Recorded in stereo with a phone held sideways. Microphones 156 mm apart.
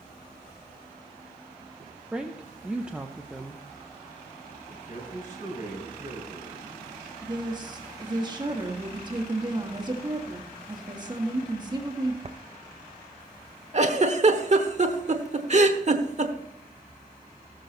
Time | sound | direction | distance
2.1 | a woman speaking | 5° right (ahead or behind) | 0.7 m
4.7 | a man speaking | 55° left (ahead or behind) | 4.5 m
7.2 | a woman speaking | 25° right (ahead or behind) | 1.6 m
12.2 | writing | 40° right (ahead or behind) | 0.5 m
13.7 | a giggle | 45° right (ahead or behind) | 1.1 m